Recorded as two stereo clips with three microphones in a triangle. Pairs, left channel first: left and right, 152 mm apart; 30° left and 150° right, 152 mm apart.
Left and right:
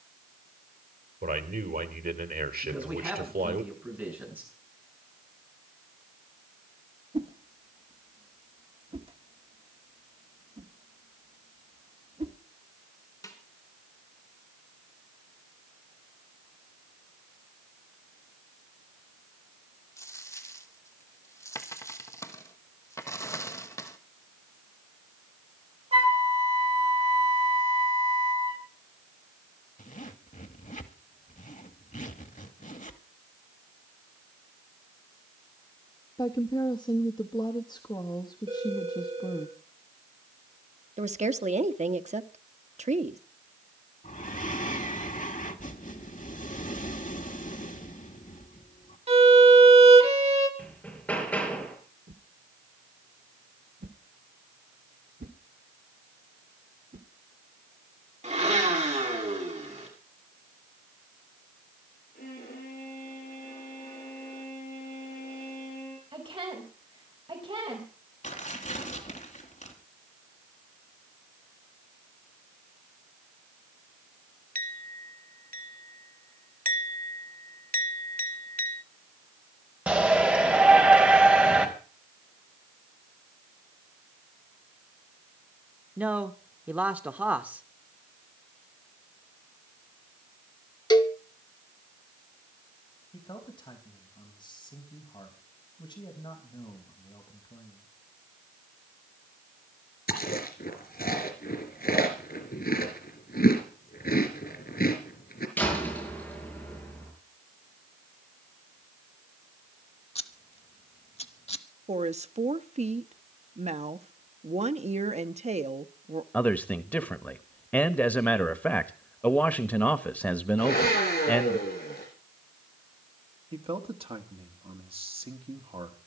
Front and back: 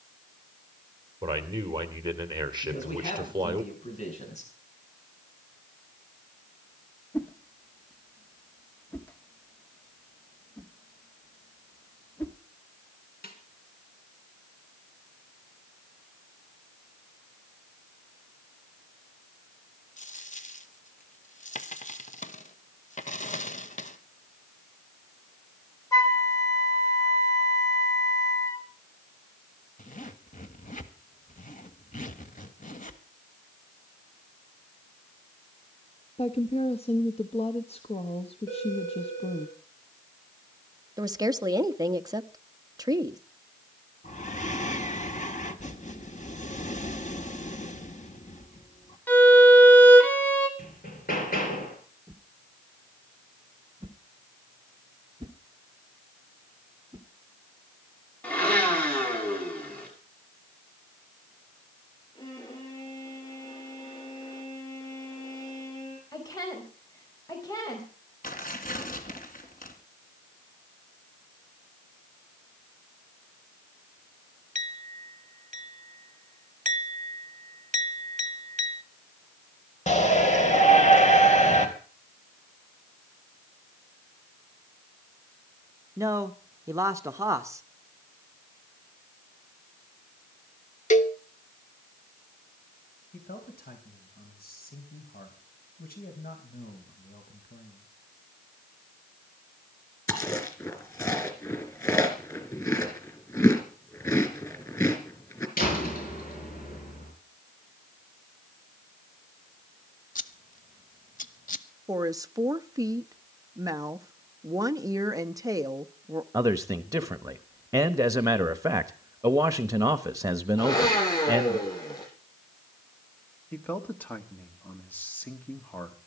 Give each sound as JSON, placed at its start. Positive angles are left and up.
{"t": 1.2, "sound": "a man speaking", "azimuth_deg": -90, "distance_m": 2.0}
{"t": 2.6, "sound": "a man speaking", "azimuth_deg": -10, "distance_m": 8.5}
{"t": 7.1, "sound": "a whoosh", "azimuth_deg": -45, "distance_m": 1.9}
{"t": 13.2, "sound": "a snare drum", "azimuth_deg": 20, "distance_m": 3.0}
{"t": 20.0, "sound": "a dropped coin", "azimuth_deg": 25, "distance_m": 1.2}
{"t": 25.9, "sound": "a flute", "azimuth_deg": -40, "distance_m": 3.0}
{"t": 29.8, "sound": "a zipper", "azimuth_deg": 60, "distance_m": 1.5}
{"t": 36.2, "sound": "a woman speaking", "azimuth_deg": 45, "distance_m": 1.2}
{"t": 38.5, "sound": "a phone ringing", "azimuth_deg": -35, "distance_m": 8.5}
{"t": 41.0, "sound": "a woman speaking", "azimuth_deg": -90, "distance_m": 0.9}
{"t": 44.0, "sound": "breathing", "azimuth_deg": 65, "distance_m": 1.7}
{"t": 49.1, "sound": "a violin", "azimuth_deg": -50, "distance_m": 2.5}
{"t": 50.6, "sound": "hammering", "azimuth_deg": 10, "distance_m": 5.5}
{"t": 52.1, "sound": "a whoosh", "azimuth_deg": -90, "distance_m": 1.7}
{"t": 58.2, "sound": "a blender", "azimuth_deg": -50, "distance_m": 9.0}
{"t": 62.1, "sound": "a violin", "azimuth_deg": 90, "distance_m": 9.5}
{"t": 66.1, "sound": "a woman speaking", "azimuth_deg": -35, "distance_m": 4.0}
{"t": 68.2, "sound": "tearing paper", "azimuth_deg": 55, "distance_m": 3.5}
{"t": 74.5, "sound": "a clink", "azimuth_deg": -115, "distance_m": 1.6}
{"t": 79.9, "sound": "a shout", "azimuth_deg": -10, "distance_m": 4.0}
{"t": 86.0, "sound": "a man speaking", "azimuth_deg": -145, "distance_m": 0.9}
{"t": 90.9, "sound": "a cowbell", "azimuth_deg": 40, "distance_m": 0.8}
{"t": 93.1, "sound": "a man speaking", "azimuth_deg": 30, "distance_m": 3.5}
{"t": 100.1, "sound": "chewing", "azimuth_deg": 100, "distance_m": 3.0}
{"t": 105.6, "sound": "a door slam", "azimuth_deg": 10, "distance_m": 7.5}
{"t": 110.2, "sound": "scissors", "azimuth_deg": 50, "distance_m": 1.0}
{"t": 111.9, "sound": "a woman speaking", "azimuth_deg": -90, "distance_m": 0.7}
{"t": 116.3, "sound": "a man speaking", "azimuth_deg": 165, "distance_m": 0.9}
{"t": 120.6, "sound": "a blender", "azimuth_deg": 90, "distance_m": 9.0}
{"t": 123.5, "sound": "a man speaking", "azimuth_deg": -45, "distance_m": 1.9}